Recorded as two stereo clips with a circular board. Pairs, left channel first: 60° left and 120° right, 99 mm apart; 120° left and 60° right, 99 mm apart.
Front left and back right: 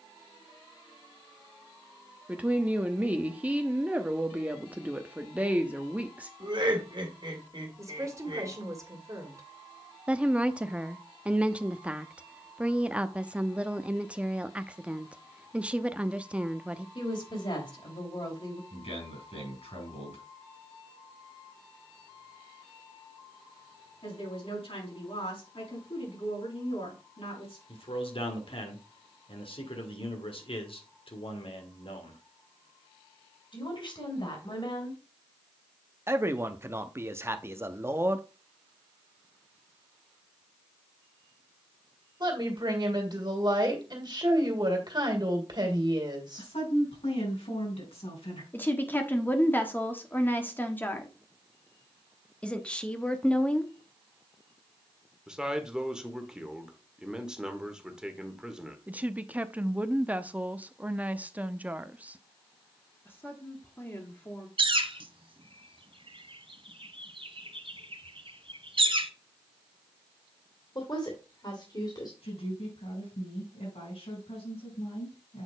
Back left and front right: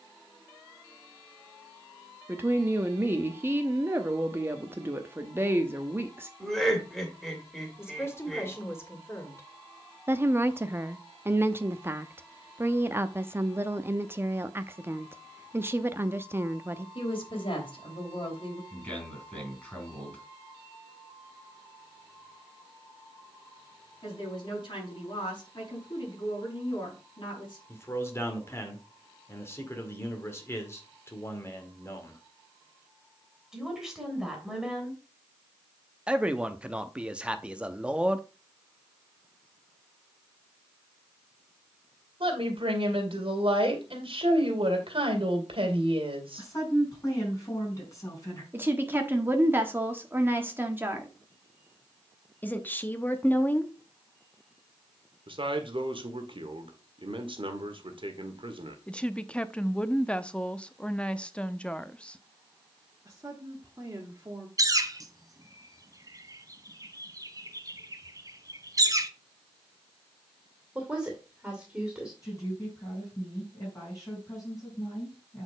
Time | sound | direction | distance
2.3 | a woman speaking | 70° right | 0.8 m
6.4 | laughter | 155° right | 2 m
7.8 | a woman speaking | 175° right | 2 m
10.1 | a woman speaking | 60° right | 0.5 m
16.9 | a woman speaking | 95° left | 3 m
18.7 | a man speaking | 45° left | 5 m
24.0 | a woman speaking | 80° left | 4.5 m
27.7 | a man speaking | 60° left | 1.9 m
33.5 | a woman speaking | 25° left | 3 m
36.1 | a man speaking | 120° right | 0.6 m
42.2 | a woman speaking | 80° right | 2 m
46.4 | a woman speaking | 65° left | 5 m
48.5 | a woman speaking | straight ahead | 1.3 m
52.4 | a woman speaking | 115° left | 0.9 m
55.3 | a man speaking | 40° right | 1.4 m
58.9 | a woman speaking | 175° right | 0.5 m
63.0 | a woman speaking | straight ahead | 1.9 m
64.6 | a bird | 105° right | 0.8 m
70.8 | a woman speaking | 20° left | 2.5 m
72.2 | a woman speaking | 65° left | 4.5 m